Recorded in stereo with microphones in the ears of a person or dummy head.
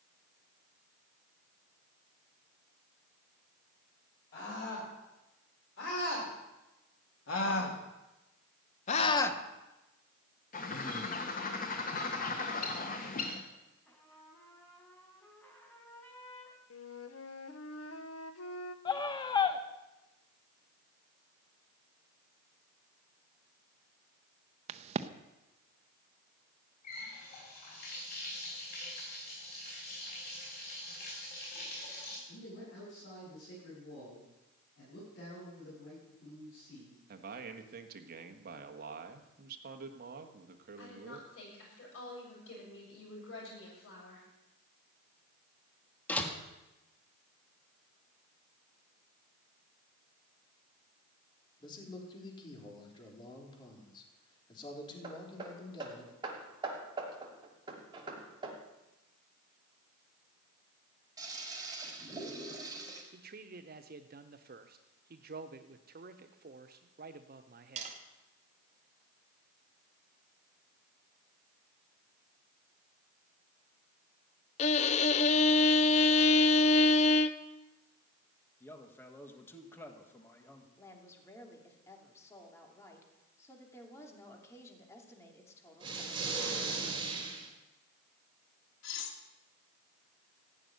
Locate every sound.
4.3 s a scream: 60° left (ahead or behind), 7 m; by 9.4 s 10° left (ahead or behind), 1.4 m
10.5 s a bird: 40° left (ahead or behind), 1.3 m
13.9 s a trumpet: 10° left (ahead or behind), 4 m
16.7 s a flute: 75° left (ahead or behind), 0.8 m
18.9 s a scream: 20° left (ahead or behind), 1.1 m
24.7 s a crack: 35° right (ahead or behind), 0.7 m
26.8 s a running tap: 50° left (ahead or behind), 4 m
32.3 s a man speaking: 65° left (ahead or behind), 9 m
37.1 s a man speaking: 55° right (ahead or behind), 1.4 m
40.8 s a woman speaking: 85° left, 6.5 m
46.1 s a door slam: 10° left (ahead or behind), 1.6 m
51.6 s a man speaking: 25° left (ahead or behind), 4 m
55.0 s hammering: 25° right (ahead or behind), 3 m
61.2 s a toilet flushing: 20° right (ahead or behind), 5 m
63.1 s a man speaking: 50° right (ahead or behind), 1.0 m
67.8 s tapping: 40° right (ahead or behind), 2.5 m
74.6 s a violin: 35° left (ahead or behind), 0.6 m
78.6 s a man speaking: 15° left (ahead or behind), 1.9 m
80.8 s a woman speaking: 20° left (ahead or behind), 3 m
85.8 s an explosion: 25° right (ahead or behind), 4.5 m
88.8 s cutlery clinking: 75° left (ahead or behind), 1.9 m